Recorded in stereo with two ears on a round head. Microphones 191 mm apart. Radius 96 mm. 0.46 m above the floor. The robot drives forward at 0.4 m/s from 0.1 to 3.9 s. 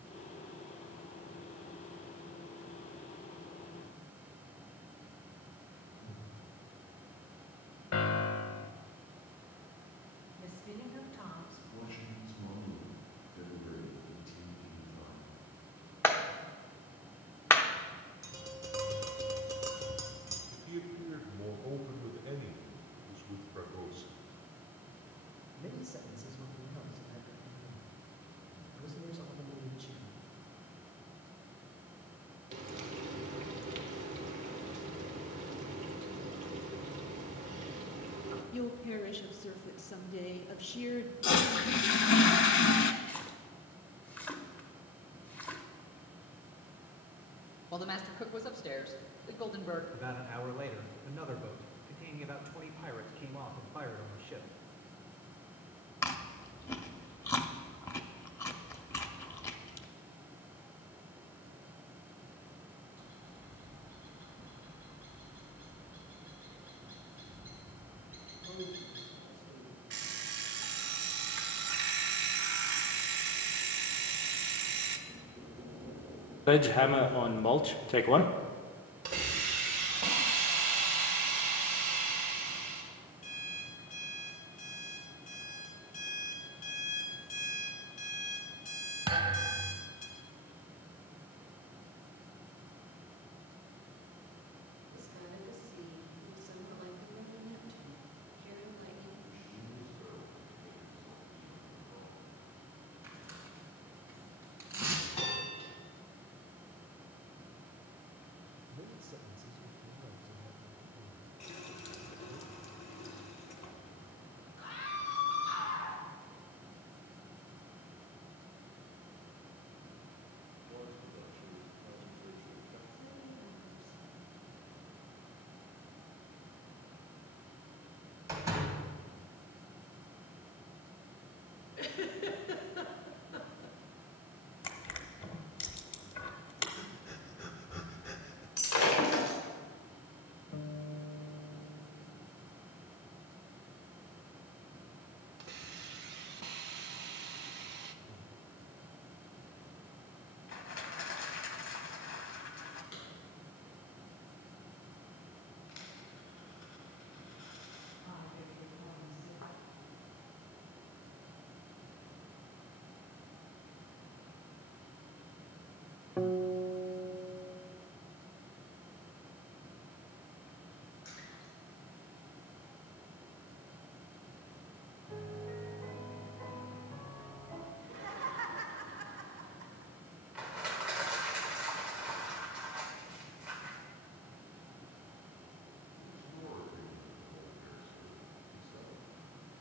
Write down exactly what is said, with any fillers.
The Spinning of Tops. Washington Small Moon, February eighteen eighty-five. If he appeared more open with anything, it was with Bragosin. Many sentences were pronounced at the beginning. Prisoners on the way to. You'll perish of surfeit someday, of sheer... While the master cook was upstairs, the Goldenberg... About an hour later, another boat, containing about twenty pirates, came off and fired on the ship. Sledgehammer on mulch, take one. The sky like a sea, midsummer like the river Neptune, carry lightning. Machineless earth, figures like the human brawn. Many sentences were pronounced in that at beginning. Large production is a concentration of capital. seventy-five percent. I beg your pardon, sir.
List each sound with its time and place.
6.0 s breathing: 55° left (ahead or behind), 4.5 m
7.9 s a piano: 70° left (ahead or behind), 0.5 m
10.4 s a woman speaking: 10° left (ahead or behind), 2.5 m
11.7 s a man speaking: 75° left (ahead or behind), 4.5 m
16.0 s a clap: 10° left (ahead or behind), 0.7 m
18.2 s tapping: 15° right (ahead or behind), 1.0 m
20.5 s a man speaking: 25° right (ahead or behind), 1.1 m
25.6 s a man speaking: 5° right (ahead or behind), 1.8 m
32.5 s frying: 35° right (ahead or behind), 1.1 m
38.5 s a woman speaking: 30° left (ahead or behind), 0.9 m
41.2 s a toilet flushing: 60° left (ahead or behind), 0.7 m
43.0 s a splash: 10° left (ahead or behind), 0.8 m
47.7 s a man speaking: 20° left (ahead or behind), 0.9 m
49.9 s a man speaking: 10° right (ahead or behind), 1.1 m
56.0 s chewing: 15° left (ahead or behind), 0.6 m
63.0 s a bird: 10° right (ahead or behind), 2.5 m
68.2 s a man speaking: 45° left (ahead or behind), 2.5 m
69.9 s an alarm clock: 50° right (ahead or behind), 0.7 m
75.1 s knocking: centre (ahead or behind), 4.5 m
76.5 s hammering: 25° left (ahead or behind), 0.5 m
79.0 s a hiss: 40° right (ahead or behind), 2.5 m
83.2 s an alarm clock: 40° left (ahead or behind), 2 m
89.1 s a thud: 20° right (ahead or behind), 0.5 m
94.9 s a woman speaking: 55° right (ahead or behind), 1.9 m
99.2 s a man speaking: 5° left (ahead or behind), 4.5 m
103.0 s tearing paper: 10° right (ahead or behind), 2.5 m
105.2 s a bell: 30° left (ahead or behind), 3.5 m
108.7 s a man speaking: 25° right (ahead or behind), 1.0 m
111.4 s a running tap: 30° left (ahead or behind), 1.1 m
114.6 s a scream: 60° left (ahead or behind), 2.5 m
120.7 s a man speaking: 35° right (ahead or behind), 1.8 m
122.9 s a woman speaking: 75° left (ahead or behind), 6 m
128.3 s a door slam: 15° right (ahead or behind), 2 m
131.8 s a giggle: 45° left (ahead or behind), 1.1 m
134.6 s crushing: 25° left (ahead or behind), 0.8 m
136.8 s breathing: 10° left (ahead or behind), 0.8 m
138.6 s breaking glass: 80° left, 3.5 m
140.5 s a guitar: 60° left (ahead or behind), 0.7 m
145.4 s a hiss: 50° right (ahead or behind), 0.6 m
148.0 s breathing: 70° left (ahead or behind), 1.1 m
150.5 s crushing: 65° left (ahead or behind), 1.0 m
152.9 s a clap: 55° left (ahead or behind), 4.5 m
155.7 s a dropped coin: 85° left, 3 m
158.0 s a woman speaking: 60° left (ahead or behind), 3.5 m
159.4 s a thud: 85° left, 5 m
166.2 s a guitar: centre (ahead or behind), 0.7 m
171.1 s a splash: 45° left (ahead or behind), 4.5 m
175.1 s a piano: 10° left (ahead or behind), 3.5 m
177.8 s laughter: 55° right (ahead or behind), 1.3 m
180.3 s crushing: 5° right (ahead or behind), 1.9 m
186.0 s a man speaking: 65° left (ahead or behind), 3.5 m